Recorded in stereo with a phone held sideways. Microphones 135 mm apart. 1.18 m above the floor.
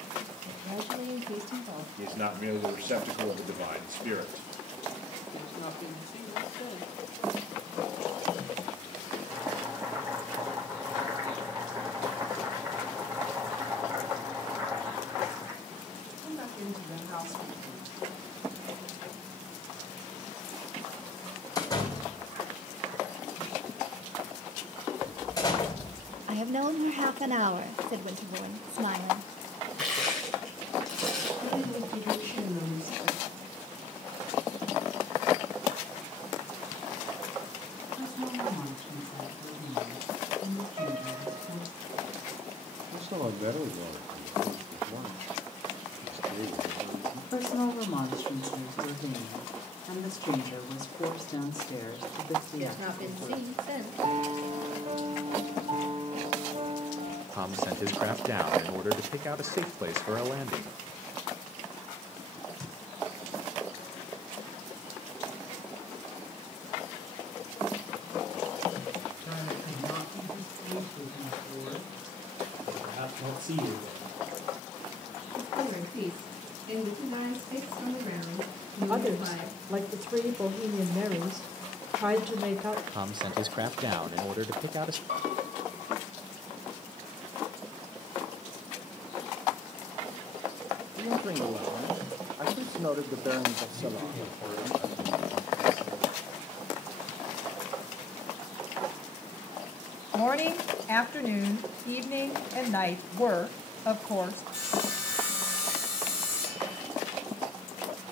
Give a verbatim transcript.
Gradually increased in wealth. He is not merely the receptacle of the divine spirit. There's nothing to see. That's good. Come back into the house with me. I have known her half an hour, said Winterbourne, smiling. Personal remonstrances were vain, and the stranger was forced downstairs to the theatrical. Not been seen since. Tom sent his craft down in order to pick out a safe place for a landing. Perhaps see you. In with his eyes fixed on the ground, others, like the three Bohemian Marys, tried to make out. Tom sent his craft down in order to pick out a. Entering the well, I first noted the bearings of Ceylon. Morning, afternoon, evening, and night were, of course,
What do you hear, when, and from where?
0.5 s a woman speaking: 50° right (ahead or behind), 2 m
2.0 s a man speaking: 80° right, 2.0 m
5.3 s a woman speaking: 50° left (ahead or behind), 1.9 m
9.3 s chopping: 25° right (ahead or behind), 4.5 m
16.2 s a woman speaking: 5° right (ahead or behind), 6 m
21.6 s a door slam: 25° left (ahead or behind), 3.5 m
26.3 s a woman speaking: 60° right (ahead or behind), 0.7 m
29.8 s crushing: 5° left (ahead or behind), 8 m
31.4 s a woman speaking: 15° right (ahead or behind), 9 m
38.0 s a woman speaking: 5° left (ahead or behind), 7.5 m
40.8 s a piano: 30° right (ahead or behind), 7.5 m
42.9 s a man speaking: 50° right (ahead or behind), 1.5 m
47.3 s a woman speaking: 25° left (ahead or behind), 3 m
52.6 s a woman speaking: 75° right (ahead or behind), 3 m
54.0 s a piano: 50° right (ahead or behind), 1.6 m
57.3 s a man speaking: 20° right (ahead or behind), 1.0 m
62.4 s a crack: 5° left (ahead or behind), 6.5 m
69.2 s a woman speaking: 15° left (ahead or behind), 5 m
72.7 s a man speaking: 75° right (ahead or behind), 3 m
75.3 s a woman speaking: 40° right (ahead or behind), 8 m
78.9 s a woman speaking: 20° right (ahead or behind), 1.1 m
82.9 s a man speaking: 35° right (ahead or behind), 0.6 m
85.1 s a piano: 65° right (ahead or behind), 3.5 m
91.0 s a man speaking: 30° right (ahead or behind), 0.8 m
93.7 s a man speaking: 5° left (ahead or behind), 6 m
100.1 s a woman speaking: 15° left (ahead or behind), 1.2 m
104.5 s sawing: 5° right (ahead or behind), 7.5 m